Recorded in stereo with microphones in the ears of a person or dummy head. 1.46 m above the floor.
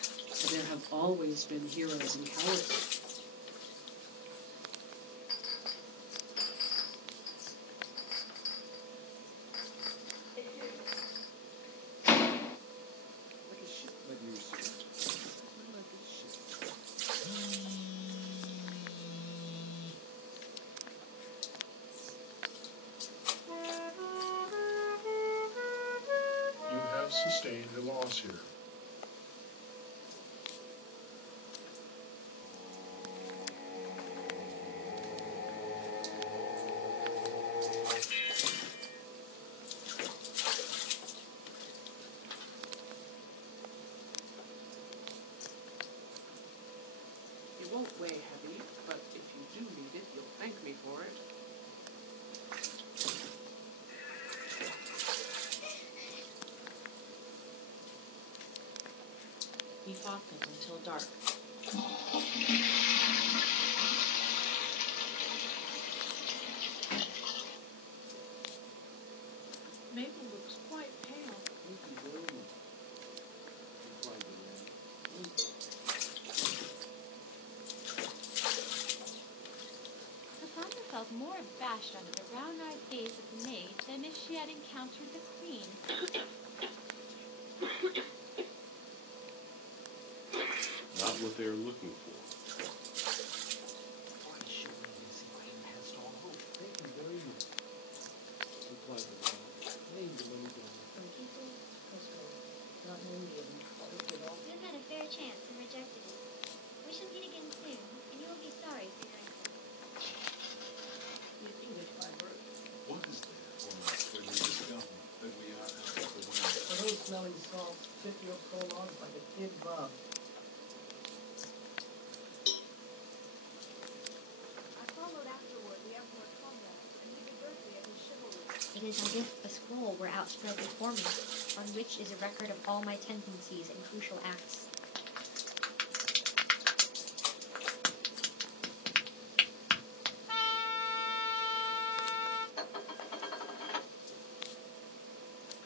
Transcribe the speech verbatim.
There have always been heroes and cowards. Sustained a loss here. It won't weigh heavy, but if you do need it, you'll thank me for it. He fought them until dark. Mabel looks quite pale. Cassandra felt more abashed under the round-eyed gaze of the maid than if she had encountered the queen. What they are looking for. Why should we see Queen Headstrong hope? Thank you very much. Replied the man. Name the money down. From people, postcode, not known given. We've had a fair chance and rejected it. We shall meet again soon, and you will be sorry for doing so. You English by birth. What is there for us when we discover that we are out of the way? For those smelling salts, fit your prologue like a kid rub. It is as if a scroll were outspread before me, on which is a record of all my tendencies and crucial acts.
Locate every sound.
0.4 s a woman speaking: 45° right (ahead or behind), 0.7 m
2.7 s dishes clattering: 60° left (ahead or behind), 1.5 m
5.3 s a clink: 35° left (ahead or behind), 0.6 m
10.4 s a door slam: 15° left (ahead or behind), 0.7 m
13.5 s a man speaking: 55° right (ahead or behind), 0.5 m
17.2 s a phone buzzing: 75° left (ahead or behind), 0.6 m
23.5 s a flute: 5° right (ahead or behind), 1.3 m
26.7 s a man speaking: centre (ahead or behind), 1.7 m
32.4 s singing: 60° left (ahead or behind), 2 m
38.1 s a bell: 45° left (ahead or behind), 0.7 m
42.3 s a dropped coin: 20° left (ahead or behind), 2 m
47.6 s a woman speaking: 70° right (ahead or behind), 0.6 m
53.9 s singing: 65° left (ahead or behind), 2 m
55.6 s a gasp: 40° left (ahead or behind), 0.8 m
59.9 s a woman speaking: 5° left (ahead or behind), 0.9 m
61.7 s a toilet flushing: 50° left (ahead or behind), 0.8 m
66.9 s a thud: 25° left (ahead or behind), 2.5 m
69.9 s a woman speaking: 10° left (ahead or behind), 1.0 m
71.6 s a man speaking: 20° right (ahead or behind), 1.1 m
75.4 s a cowbell: 65° left (ahead or behind), 1.3 m
80.4 s a woman speaking: 5° left (ahead or behind), 0.6 m
85.9 s a cough: 30° right (ahead or behind), 0.6 m
90.9 s a man speaking: 5° left (ahead or behind), 0.7 m
94.2 s a man speaking: 25° left (ahead or behind), 2 m
96.6 s a man speaking: 40° left (ahead or behind), 0.8 m
101.0 s a woman speaking: 15° left (ahead or behind), 1.9 m
104.5 s a woman speaking: 5° left (ahead or behind), 1.3 m
110.0 s tearing paper: 55° left (ahead or behind), 1.4 m
111.4 s a man speaking: 70° left (ahead or behind), 1.1 m
112.8 s a man speaking: 85° left, 2 m
116.7 s a man speaking: 15° right (ahead or behind), 1.1 m
122.5 s a cowbell: 65° left (ahead or behind), 0.7 m
124.8 s a woman speaking: 30° left (ahead or behind), 0.5 m
128.7 s a woman speaking: 40° left (ahead or behind), 0.6 m
134.9 s a crack: 10° left (ahead or behind), 0.8 m
140.3 s a trumpet: 10° left (ahead or behind), 2 m
142.6 s dishes clattering: 30° left (ahead or behind), 1.4 m